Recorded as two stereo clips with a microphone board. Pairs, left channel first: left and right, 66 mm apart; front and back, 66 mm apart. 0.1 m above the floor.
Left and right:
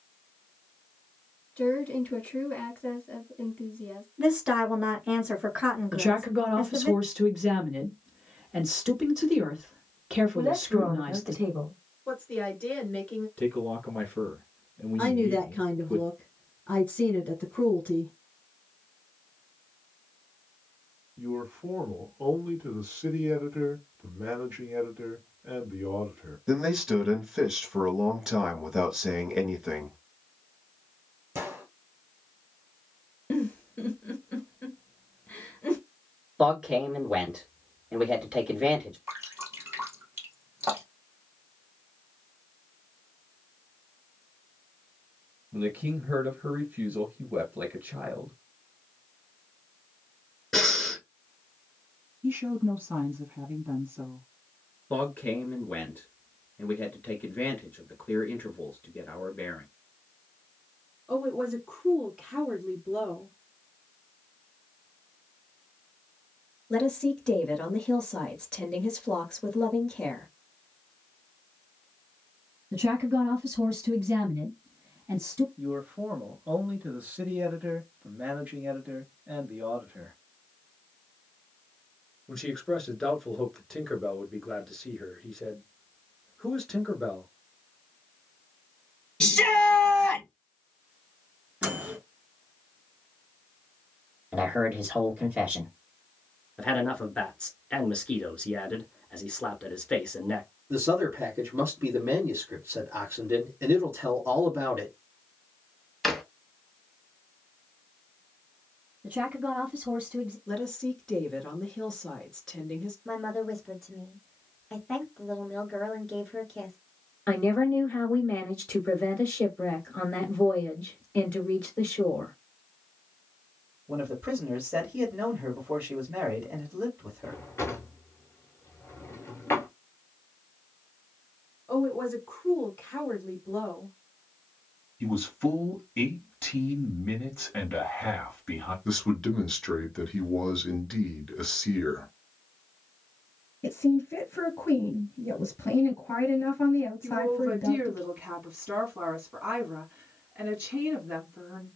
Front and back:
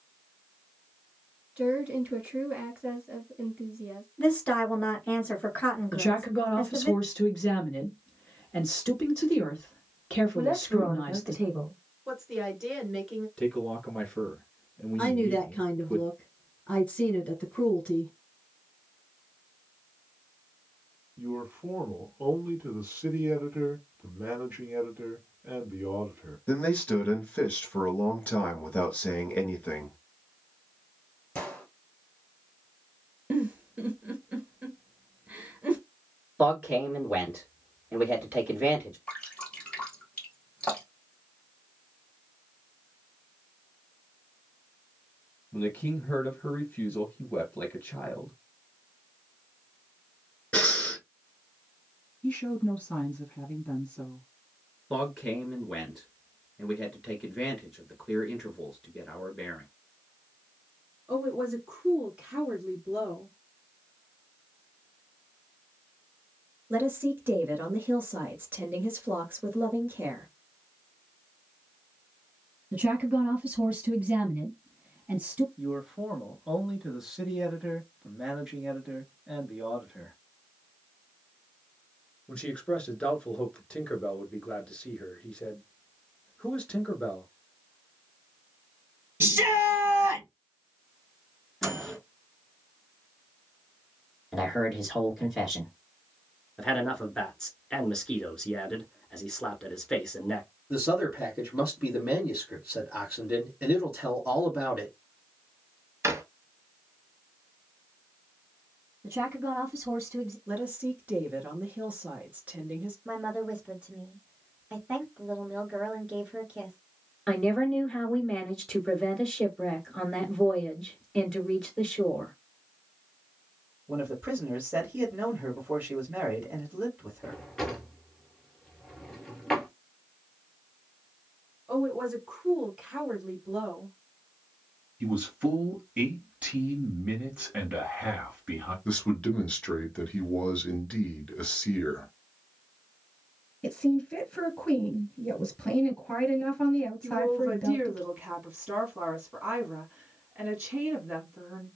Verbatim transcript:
stirred into a true access of enthusiasm. This die will not answer for cotton goods. Jack got off his horse to examine it, and stooping to the earth, carefully scrutinized the table. What's the idea in making it? Take a lock of my fur. And when I knew that kind of look. I'd seen it at the cruelty. You are formal only to the city editor, the managing editor, and the auditor. Then they stood and fished for a long time without saying anything. Fog came and went, and we had to take advantage. When the king heard of her refusal, he wept like a child. He showed no signs of having done so. Fog came and went, and we had to take advantage of the clear intervals to get our bearing. Oh, it was a cruel, cowardly blow. Let us seek David on the hillsides, tending his flocks with loving care. The tracker got off his horse to examine it, and stooped. You are formal only to the city editor, the managing editor, and the auditor. When she expressed a doubtful hope that Tinkerbell would be glad to see her, he said, "Who is Tinkerbell?" Shit! And I heard his whole confession. I've had enough of bats and mosquitoes, he added, as he slapped at his face and neck. This other package must be the manuscript, said Oxenden, and it'll tell all about it. The tracker got off his horse to ex- Let us seek David on the hillsides, tending his... My mother whispered to me. I thanked the little mill girl and gave her a kiss. I never knew how we managed to prevent a shipwreck on that voyage and to reach the shore. One of the prisoners said he had known her before she was married and had lived with her. Oh, it was a cruel, cowardly blow. He was full eighteen minutes and a half behind. This would demonstrate that he was indeed a seer. It seemed fit for a queen, yet was plain and quiet enough on the outside for a dear little cap of starflowers for Ivra, and a chain of them for her.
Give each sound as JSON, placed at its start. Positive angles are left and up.
{"t": 1.6, "sound": "a woman speaking", "azimuth_deg": 135, "distance_m": 1.4}
{"t": 4.2, "sound": "a woman speaking", "azimuth_deg": -35, "distance_m": 1.3}
{"t": 5.9, "sound": "a woman speaking", "azimuth_deg": -40, "distance_m": 1.2}
{"t": 10.3, "sound": "a woman speaking", "azimuth_deg": -125, "distance_m": 1.8}
{"t": 12.1, "sound": "a woman speaking", "azimuth_deg": 110, "distance_m": 1.3}
{"t": 13.4, "sound": "a man speaking", "azimuth_deg": 65, "distance_m": 1.7}
{"t": 15.0, "sound": "a woman speaking", "azimuth_deg": 50, "distance_m": 1.5}
{"t": 21.2, "sound": "a man speaking", "azimuth_deg": -130, "distance_m": 2.0}
{"t": 26.5, "sound": "a man speaking", "azimuth_deg": -20, "distance_m": 1.2}
{"t": 31.4, "sound": "a gunshot", "azimuth_deg": -65, "distance_m": 1.4}
{"t": 33.3, "sound": "a giggle", "azimuth_deg": 130, "distance_m": 1.1}
{"t": 36.4, "sound": "a man speaking", "azimuth_deg": -145, "distance_m": 2.0}
{"t": 39.1, "sound": "dripping", "azimuth_deg": -65, "distance_m": 1.4}
{"t": 45.5, "sound": "a man speaking", "azimuth_deg": -45, "distance_m": 1.6}
{"t": 50.5, "sound": "breathing", "azimuth_deg": 5, "distance_m": 1.1}
{"t": 52.2, "sound": "a woman speaking", "azimuth_deg": -55, "distance_m": 1.9}
{"t": 54.9, "sound": "a man speaking", "azimuth_deg": 100, "distance_m": 1.7}
{"t": 61.1, "sound": "a woman speaking", "azimuth_deg": -145, "distance_m": 1.7}
{"t": 66.7, "sound": "a woman speaking", "azimuth_deg": 160, "distance_m": 1.3}
{"t": 72.7, "sound": "a woman speaking", "azimuth_deg": -120, "distance_m": 2.0}
{"t": 75.6, "sound": "a man speaking", "azimuth_deg": -95, "distance_m": 1.1}
{"t": 82.3, "sound": "a man speaking", "azimuth_deg": 20, "distance_m": 1.1}
{"t": 89.2, "sound": "a shout", "azimuth_deg": 165, "distance_m": 1.8}
{"t": 91.6, "sound": "a microwave", "azimuth_deg": -75, "distance_m": 1.3}
{"t": 94.3, "sound": "a man speaking", "azimuth_deg": -95, "distance_m": 1.7}
{"t": 96.6, "sound": "a man speaking", "azimuth_deg": 60, "distance_m": 1.1}
{"t": 100.7, "sound": "a man speaking", "azimuth_deg": -105, "distance_m": 2.0}
{"t": 106.0, "sound": "a drawer", "azimuth_deg": 180, "distance_m": 0.6}
{"t": 109.0, "sound": "a woman speaking", "azimuth_deg": -140, "distance_m": 1.4}
{"t": 110.5, "sound": "a woman speaking", "azimuth_deg": 160, "distance_m": 1.2}
{"t": 113.0, "sound": "a woman speaking", "azimuth_deg": 170, "distance_m": 1.6}
{"t": 117.3, "sound": "a woman speaking", "azimuth_deg": 80, "distance_m": 1.2}
{"t": 123.9, "sound": "a man speaking", "azimuth_deg": -125, "distance_m": 2.0}
{"t": 127.2, "sound": "a drawer", "azimuth_deg": 80, "distance_m": 0.9}
{"t": 131.7, "sound": "a woman speaking", "azimuth_deg": 110, "distance_m": 1.2}
{"t": 135.0, "sound": "a man speaking", "azimuth_deg": 140, "distance_m": 1.6}
{"t": 138.8, "sound": "a man speaking", "azimuth_deg": 30, "distance_m": 1.2}
{"t": 143.6, "sound": "a woman speaking", "azimuth_deg": 65, "distance_m": 1.4}
{"t": 147.0, "sound": "a woman speaking", "azimuth_deg": -140, "distance_m": 1.9}